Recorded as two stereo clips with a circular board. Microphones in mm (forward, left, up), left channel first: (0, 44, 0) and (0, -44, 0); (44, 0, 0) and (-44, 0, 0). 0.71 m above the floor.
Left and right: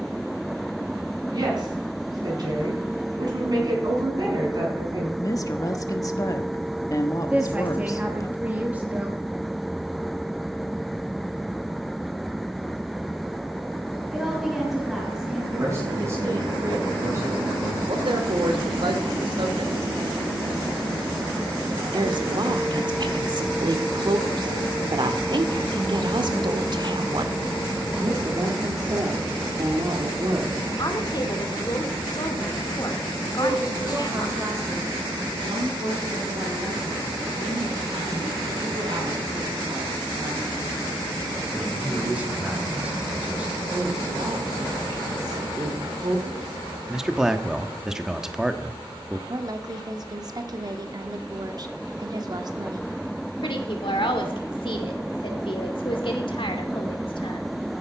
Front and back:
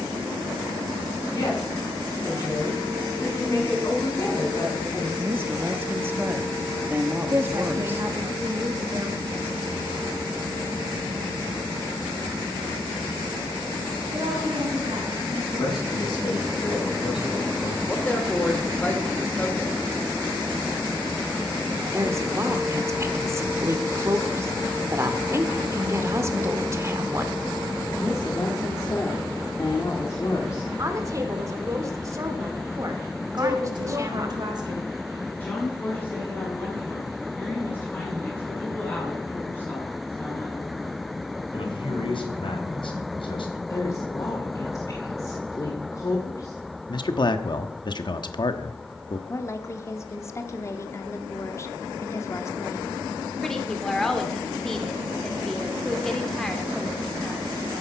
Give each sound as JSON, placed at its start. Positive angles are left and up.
{"t": 1.3, "sound": "a woman speaking", "azimuth_deg": -50, "distance_m": 6.5}
{"t": 5.2, "sound": "a woman speaking", "azimuth_deg": 120, "distance_m": 1.1}
{"t": 7.3, "sound": "a woman speaking", "azimuth_deg": -155, "distance_m": 1.2}
{"t": 14.1, "sound": "a woman speaking", "azimuth_deg": -175, "distance_m": 6.5}
{"t": 15.5, "sound": "a man speaking", "azimuth_deg": -30, "distance_m": 9.0}
{"t": 17.9, "sound": "a man speaking", "azimuth_deg": -70, "distance_m": 2.5}
{"t": 21.9, "sound": "a woman speaking", "azimuth_deg": -120, "distance_m": 1.5}
{"t": 28.0, "sound": "a woman speaking", "azimuth_deg": -50, "distance_m": 2.0}
{"t": 30.8, "sound": "a woman speaking", "azimuth_deg": 130, "distance_m": 2.0}
{"t": 33.4, "sound": "a woman speaking", "azimuth_deg": -145, "distance_m": 3.5}
{"t": 35.3, "sound": "a woman speaking", "azimuth_deg": -70, "distance_m": 7.0}
{"t": 41.5, "sound": "a man speaking", "azimuth_deg": -15, "distance_m": 3.5}
{"t": 43.7, "sound": "a woman speaking", "azimuth_deg": -50, "distance_m": 2.0}
{"t": 46.9, "sound": "a man speaking", "azimuth_deg": -10, "distance_m": 1.1}
{"t": 49.3, "sound": "a woman speaking", "azimuth_deg": -55, "distance_m": 1.3}
{"t": 53.4, "sound": "a woman speaking", "azimuth_deg": 85, "distance_m": 2.5}